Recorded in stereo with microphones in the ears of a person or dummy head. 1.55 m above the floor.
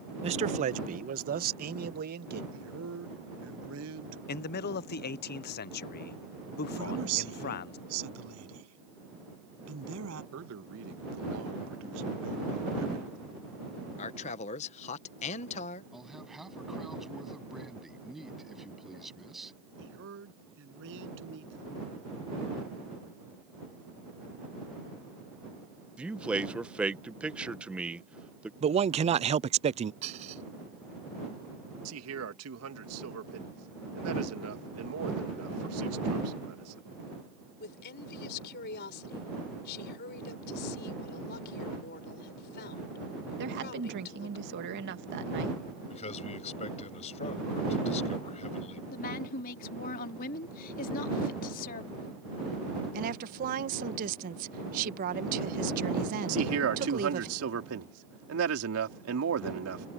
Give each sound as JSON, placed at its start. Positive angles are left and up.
{"t": 0.2, "sound": "a man speaking", "side_deg": -30}
{"t": 2.5, "sound": "a man speaking", "side_deg": -80}
{"t": 4.3, "sound": "a man speaking", "side_deg": 55}
{"t": 6.8, "sound": "a woman speaking", "side_deg": -85}
{"t": 10.3, "sound": "a man speaking", "side_deg": -75}
{"t": 14.0, "sound": "a man speaking", "side_deg": 40}
{"t": 15.9, "sound": "a man speaking", "side_deg": 0}
{"t": 19.8, "sound": "a man speaking", "side_deg": -65}
{"t": 26.0, "sound": "a man speaking", "side_deg": -5}
{"t": 28.6, "sound": "a man speaking", "side_deg": -35}
{"t": 30.0, "sound": "dishes clattering", "side_deg": -40}
{"t": 31.9, "sound": "a man speaking", "side_deg": -80}
{"t": 37.6, "sound": "a woman speaking", "side_deg": 55}
{"t": 43.4, "sound": "a woman speaking", "side_deg": -60}
{"t": 45.9, "sound": "a man speaking", "side_deg": 35}
{"t": 48.9, "sound": "a woman speaking", "side_deg": 50}
{"t": 52.9, "sound": "a woman speaking", "side_deg": -45}
{"t": 56.3, "sound": "a man speaking", "side_deg": -80}